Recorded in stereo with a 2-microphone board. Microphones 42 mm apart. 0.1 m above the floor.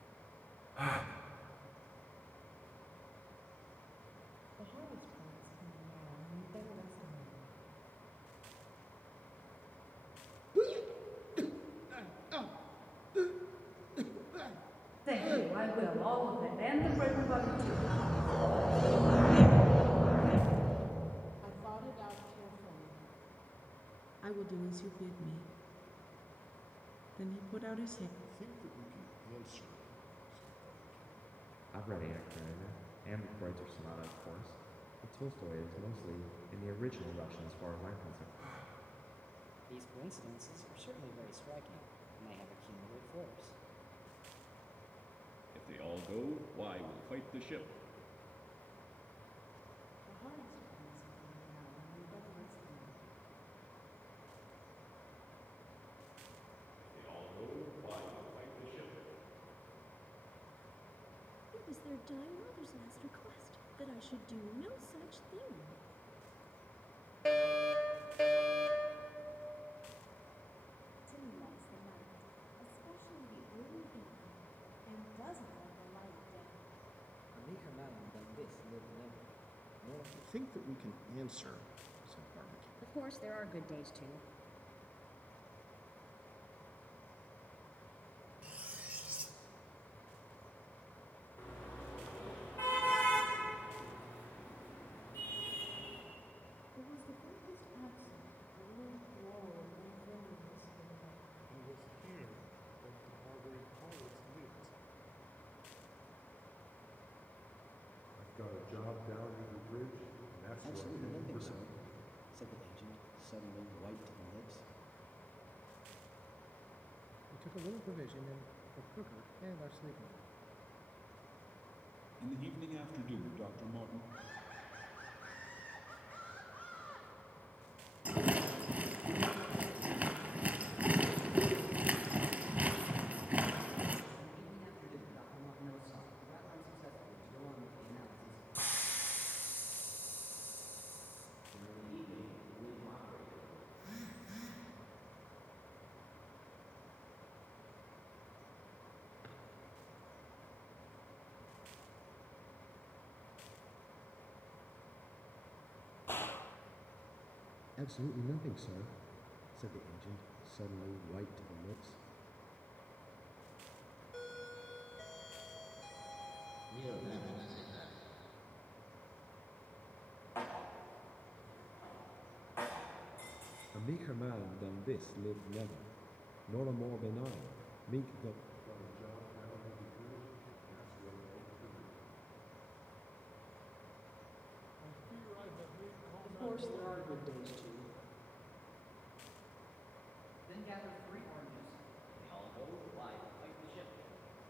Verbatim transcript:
Thank you, I will, all of it, and the bread and butter too. I thought it out carefully. I will do as you bid me. Then he put out his hip. I think that we can answer. I've read Anna Karenina and the Kreutzer Sonata, of course, but Tolstoy is mostly in the original Russian as far as I'm concerned. These coincidences are certainly very striking, and they have a cumulative force. If they all go, why, we'll fight the ship. The hardest one is coming out, and we better listen. If they all go, why, we'll fight the ship. It was their dying mother's last request, that I should do no such thing. Simulates the night, especially the early evening, and doesn't let the light down. Amica Malan than this live never. Well, I think that we can answer, said Barbecue. Of course, there are good days too. Got a job down near the bridge, and that's what I'm looking for. Said the agent, suddenly white to the lips. We took a little provision and a cooker and our sleeping bag. In the evening after dinner, Doctor Martin. Absolutely nothing, sir, said the agent, suddenly white to the lips. We don't have anything then. A meeker man than this lived never, nor a more benign, meek the... Of course, there are good days too. Then gather three oranges. They all go, fly, fight the ship.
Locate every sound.
0.8 s a gasp: 5° left (ahead or behind), 2 m
4.6 s a woman speaking: 45° right (ahead or behind), 2.5 m
10.6 s a shout: 30° right (ahead or behind), 1.3 m
15.1 s a woman speaking: 5° left (ahead or behind), 8.5 m
16.8 s a whoosh: 15° left (ahead or behind), 7.5 m
21.4 s a woman speaking: 15° left (ahead or behind), 4 m
24.2 s a woman speaking: 20° left (ahead or behind), 1.4 m
28.2 s a man speaking: 5° right (ahead or behind), 2.5 m
31.7 s a man speaking: 25° left (ahead or behind), 2.0 m
38.4 s a gasp: 10° right (ahead or behind), 5 m
39.7 s a man speaking: 15° right (ahead or behind), 2 m
45.5 s a man speaking: 25° right (ahead or behind), 1.4 m
50.1 s a woman speaking: 70° left (ahead or behind), 6.5 m
56.8 s a man speaking: 45° left (ahead or behind), 9.5 m
61.5 s a woman speaking: 10° left (ahead or behind), 1.1 m
67.2 s a fire alarm: 10° left (ahead or behind), 3.5 m
71.1 s a woman speaking: 65° left (ahead or behind), 4 m
77.3 s a man speaking: 15° left (ahead or behind), 2 m
80.1 s a man speaking: 20° right (ahead or behind), 1.2 m
82.8 s a woman speaking: 20° left (ahead or behind), 1.4 m
88.4 s cutlery clinking: 35° right (ahead or behind), 1.2 m
91.4 s a car horn: 75° left (ahead or behind), 6.5 m
96.8 s a woman speaking: 65° left (ahead or behind), 4 m
101.5 s a man speaking: centre (ahead or behind), 2.5 m
108.2 s a man speaking: 30° left (ahead or behind), 5.5 m
110.6 s a man speaking: 15° left (ahead or behind), 3 m
117.3 s a man speaking: 30° right (ahead or behind), 1.1 m
122.2 s a man speaking: 25° right (ahead or behind), 3 m
124.1 s laughter: 45° left (ahead or behind), 6 m
128.1 s a rattle: 35° right (ahead or behind), 1.9 m
134.2 s a man speaking: 70° left (ahead or behind), 10 m
138.6 s a hiss: 55° left (ahead or behind), 3 m
141.5 s a man speaking: 45° left (ahead or behind), 6 m
143.7 s a phone buzzing: 5° right (ahead or behind), 7 m
149.2 s a drawer: 35° left (ahead or behind), 5.5 m
156.1 s a gunshot: 65° left (ahead or behind), 0.7 m
157.8 s a man speaking: 5° left (ahead or behind), 1.3 m
164.1 s a doorbell: 5° left (ahead or behind), 2.5 m
170.3 s dishes clattering: 80° left, 5.5 m
173.7 s a man speaking: 30° left (ahead or behind), 1.3 m
178.4 s a man speaking: 35° left (ahead or behind), 7.5 m
184.8 s a man speaking: 15° left (ahead or behind), 2.5 m
186.2 s a woman speaking: 15° left (ahead or behind), 3.5 m
190.5 s a man speaking: 85° left, 8.5 m
192.1 s a man speaking: 50° left (ahead or behind), 8 m